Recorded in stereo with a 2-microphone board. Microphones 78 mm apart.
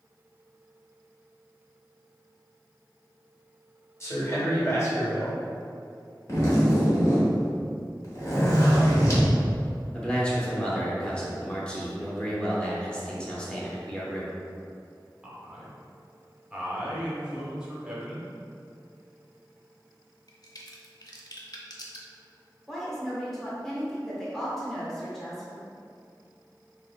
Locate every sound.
4.0 s a man speaking: 40° left (ahead or behind), 1.6 m
6.3 s a zipper: 40° left (ahead or behind), 1.2 m
9.9 s a man speaking: 15° left (ahead or behind), 0.8 m
15.2 s a man speaking: 10° right (ahead or behind), 0.9 m
20.3 s a crack: 60° left (ahead or behind), 0.5 m
22.7 s a woman speaking: 5° left (ahead or behind), 1.1 m